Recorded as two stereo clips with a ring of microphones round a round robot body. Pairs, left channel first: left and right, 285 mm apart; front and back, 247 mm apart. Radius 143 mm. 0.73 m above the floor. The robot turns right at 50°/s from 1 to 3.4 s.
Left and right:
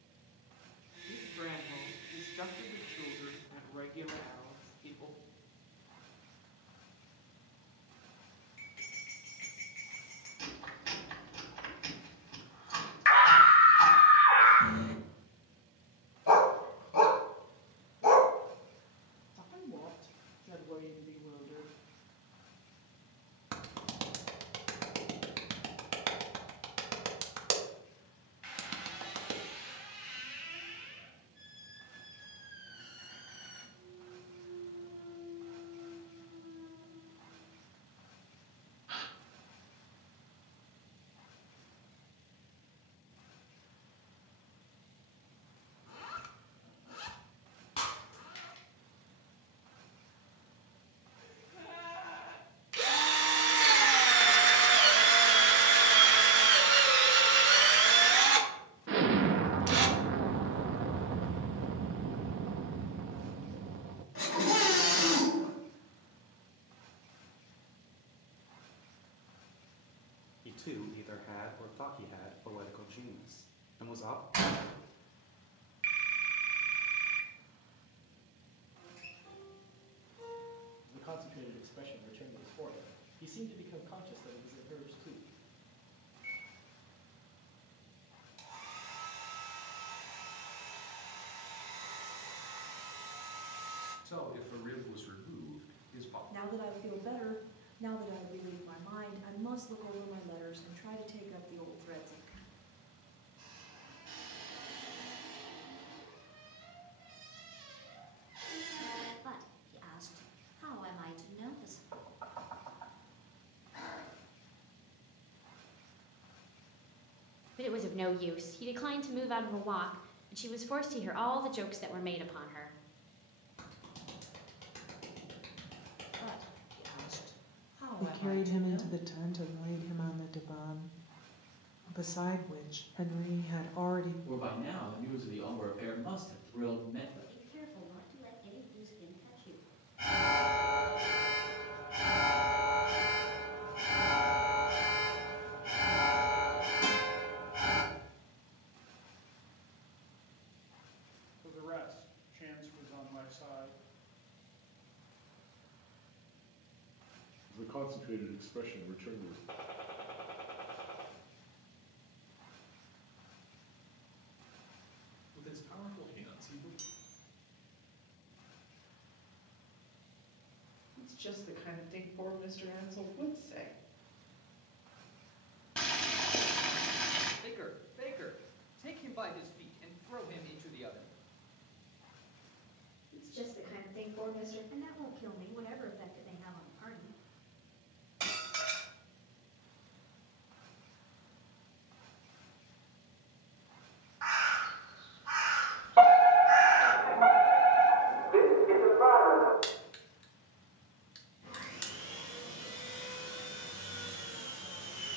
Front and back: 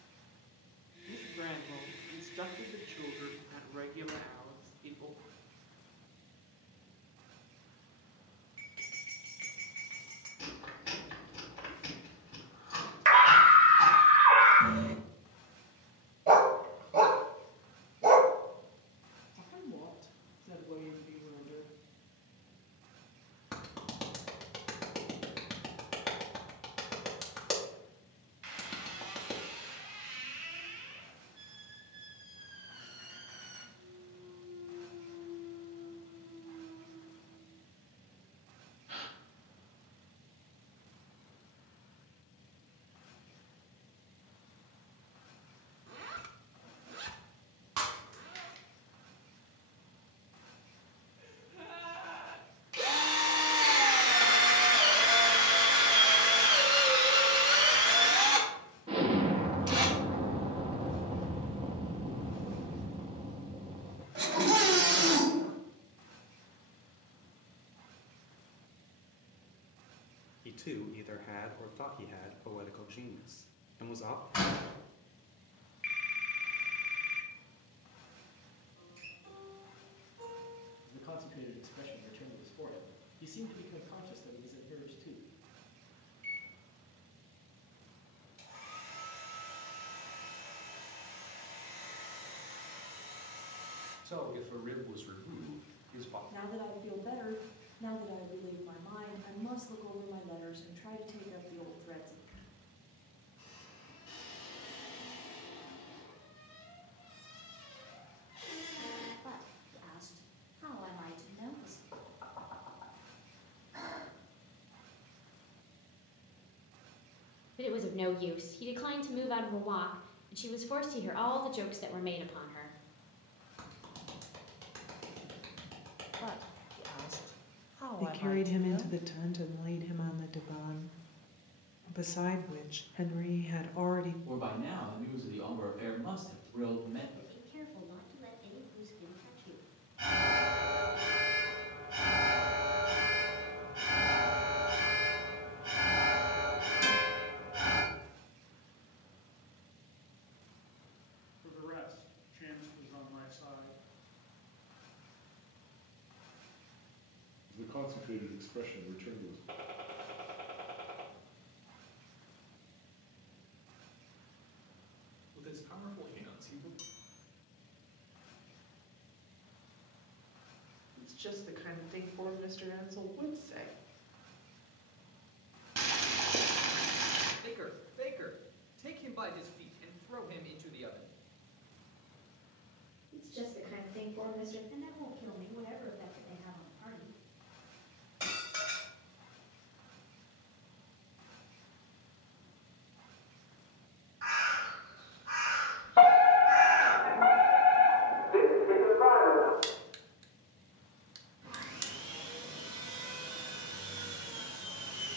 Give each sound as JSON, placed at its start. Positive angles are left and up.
{"t": 1.1, "sound": "a woman speaking", "azimuth_deg": 45, "distance_m": 1.1}
{"t": 4.1, "sound": "snoring", "azimuth_deg": 160, "distance_m": 2.5}
{"t": 8.6, "sound": "cutlery clinking", "azimuth_deg": 150, "distance_m": 2.0}
{"t": 10.4, "sound": "chewing", "azimuth_deg": -95, "distance_m": 2.5}
{"t": 13.1, "sound": "a scream", "azimuth_deg": 135, "distance_m": 1.3}
{"t": 16.3, "sound": "a dog barking", "azimuth_deg": 120, "distance_m": 1.1}
{"t": 19.4, "sound": "a woman speaking", "azimuth_deg": 30, "distance_m": 1.1}
{"t": 23.5, "sound": "a clap", "azimuth_deg": -90, "distance_m": 0.9}
{"t": 28.4, "sound": "a squeak", "azimuth_deg": 175, "distance_m": 3.5}
{"t": 33.8, "sound": "a clunk", "azimuth_deg": -135, "distance_m": 1.3}
{"t": 38.9, "sound": "a gasp", "azimuth_deg": -120, "distance_m": 0.9}
{"t": 45.9, "sound": "a zipper", "azimuth_deg": 135, "distance_m": 0.8}
{"t": 47.8, "sound": "breaking glass", "azimuth_deg": 160, "distance_m": 1.5}
{"t": 51.2, "sound": "a gasp", "azimuth_deg": 170, "distance_m": 1.7}
{"t": 52.7, "sound": "a drill", "azimuth_deg": -115, "distance_m": 0.9}
{"t": 58.9, "sound": "an explosion", "azimuth_deg": -120, "distance_m": 0.6}
{"t": 64.2, "sound": "a scream", "azimuth_deg": 135, "distance_m": 1.8}
{"t": 70.5, "sound": "a man speaking", "azimuth_deg": 30, "distance_m": 0.5}
{"t": 74.3, "sound": "a door slam", "azimuth_deg": -80, "distance_m": 2.5}
{"t": 75.8, "sound": "a phone ringing", "azimuth_deg": -90, "distance_m": 0.6}
{"t": 78.8, "sound": "a guitar", "azimuth_deg": 145, "distance_m": 3.0}
{"t": 80.9, "sound": "a man speaking", "azimuth_deg": -10, "distance_m": 1.2}
{"t": 86.2, "sound": "a microwave", "azimuth_deg": -170, "distance_m": 1.0}
{"t": 88.4, "sound": "a hair dryer", "azimuth_deg": -115, "distance_m": 1.9}
{"t": 94.0, "sound": "a man speaking", "azimuth_deg": 130, "distance_m": 1.3}
{"t": 96.3, "sound": "a woman speaking", "azimuth_deg": -65, "distance_m": 1.2}
{"t": 102.3, "sound": "a squeak", "azimuth_deg": -75, "distance_m": 1.7}
{"t": 109.2, "sound": "a woman speaking", "azimuth_deg": -105, "distance_m": 1.3}
{"t": 111.9, "sound": "knocking", "azimuth_deg": -75, "distance_m": 2.0}
{"t": 113.7, "sound": "breathing", "azimuth_deg": 100, "distance_m": 0.8}
{"t": 117.6, "sound": "a woman speaking", "azimuth_deg": 5, "distance_m": 0.8}
{"t": 123.6, "sound": "a clap", "azimuth_deg": 155, "distance_m": 2.0}
{"t": 126.2, "sound": "a woman speaking", "azimuth_deg": 75, "distance_m": 0.8}
{"t": 128.0, "sound": "a woman speaking", "azimuth_deg": 25, "distance_m": 0.6}
{"t": 134.2, "sound": "a man speaking", "azimuth_deg": 175, "distance_m": 3.0}
{"t": 137.1, "sound": "a woman speaking", "azimuth_deg": 140, "distance_m": 2.5}
{"t": 140.0, "sound": "an alarm", "azimuth_deg": 150, "distance_m": 2.5}
{"t": 146.8, "sound": "a guitar", "azimuth_deg": 165, "distance_m": 3.5}
{"t": 151.4, "sound": "a man speaking", "azimuth_deg": -25, "distance_m": 1.7}
{"t": 157.5, "sound": "a man speaking", "azimuth_deg": -165, "distance_m": 0.8}
{"t": 159.5, "sound": "a gunshot", "azimuth_deg": 165, "distance_m": 1.1}
{"t": 165.3, "sound": "a man speaking", "azimuth_deg": 165, "distance_m": 2.5}
{"t": 166.8, "sound": "a chime", "azimuth_deg": -45, "distance_m": 0.9}
{"t": 171.0, "sound": "a woman speaking", "azimuth_deg": 150, "distance_m": 1.6}
{"t": 175.8, "sound": "boiling", "azimuth_deg": 175, "distance_m": 1.0}
{"t": 177.4, "sound": "a man speaking", "azimuth_deg": 175, "distance_m": 1.3}
{"t": 183.1, "sound": "a woman speaking", "azimuth_deg": 135, "distance_m": 3.0}
{"t": 184.7, "sound": "a woman speaking", "azimuth_deg": -115, "distance_m": 1.6}
{"t": 188.2, "sound": "dishes clattering", "azimuth_deg": -100, "distance_m": 2.0}
{"t": 194.2, "sound": "a bird", "azimuth_deg": -120, "distance_m": 1.8}
{"t": 196.0, "sound": "a fire alarm", "azimuth_deg": -45, "distance_m": 2.0}
{"t": 199.6, "sound": "a crack", "azimuth_deg": 175, "distance_m": 0.9}
{"t": 201.4, "sound": "sawing", "azimuth_deg": 155, "distance_m": 3.0}